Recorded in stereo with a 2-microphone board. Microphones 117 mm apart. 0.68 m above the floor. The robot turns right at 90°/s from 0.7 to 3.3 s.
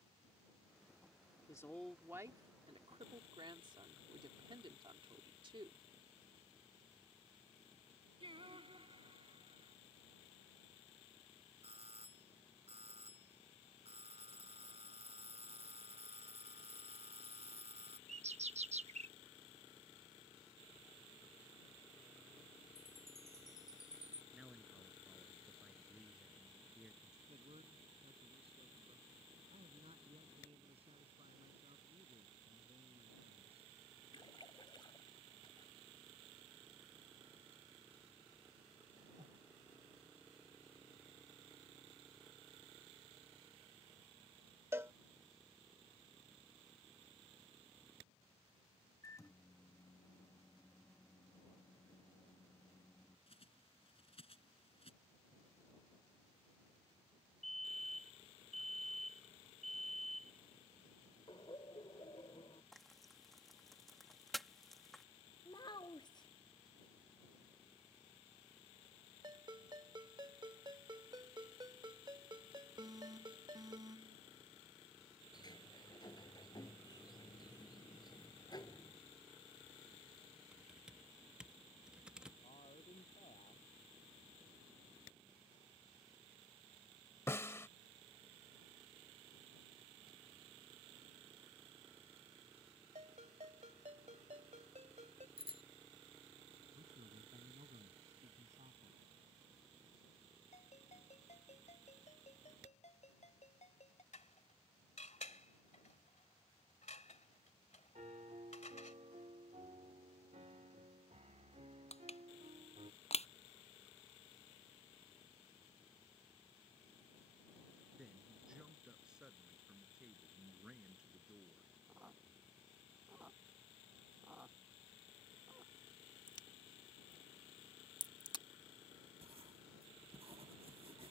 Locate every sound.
1.5 s a woman speaking: 140° left; by 5.9 s 55° right
8.2 s singing: 50° right (ahead or behind)
11.6 s a doorbell: 60° right (ahead or behind)
18.1 s a bird: 70° right (ahead or behind)
22.8 s a chime: 30° left (ahead or behind)
24.3 s a man speaking: 5° right (ahead or behind)
27.3 s a man speaking: 55° right (ahead or behind)
34.1 s a splash: 40° left (ahead or behind)
39.2 s breathing: 70° right (ahead or behind)
44.7 s a cowbell: 20° right (ahead or behind)
49.0 s a microwave: 25° left (ahead or behind)
53.3 s a bird: 55° left (ahead or behind)
57.4 s a fire alarm: centre (ahead or behind)
61.3 s laughter: 45° left (ahead or behind)
62.7 s frying: centre (ahead or behind)
65.5 s a child speaking: 35° left (ahead or behind)
69.2 s a ringtone: 35° right (ahead or behind)
72.8 s an alarm: 35° right (ahead or behind)
75.3 s a sliding door: 35° left (ahead or behind)
80.5 s typing on a keyboard: 10° right (ahead or behind)
82.4 s a woman speaking: 65° left (ahead or behind)
87.3 s a snare drum: 20° left (ahead or behind)
93.0 s a ringtone: 80° right
95.4 s a bicycle bell: 55° right (ahead or behind)
96.8 s a man speaking: 85° right
100.5 s a ringtone: 70° left (ahead or behind)
104.1 s dishes clattering: 80° left
108.0 s a piano: 75° right (ahead or behind)
111.9 s crushing: 65° left (ahead or behind)
118.0 s a man speaking: 5° right (ahead or behind)
121.9 s a squeak: 10° right (ahead or behind)
126.3 s a crack: 35° left (ahead or behind)
129.2 s writing: 50° right (ahead or behind)